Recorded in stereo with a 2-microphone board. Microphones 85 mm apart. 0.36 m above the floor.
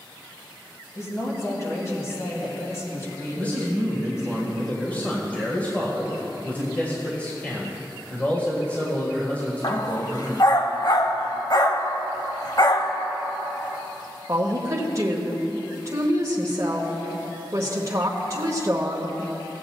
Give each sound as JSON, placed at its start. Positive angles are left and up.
{"t": 0.9, "sound": "a woman speaking", "side_deg": 35, "distance_m": 2.5}
{"t": 3.4, "sound": "a man speaking", "side_deg": 20, "distance_m": 1.6}
{"t": 9.6, "sound": "a dog barking", "side_deg": 50, "distance_m": 0.7}
{"t": 14.3, "sound": "a woman speaking", "side_deg": -35, "distance_m": 1.1}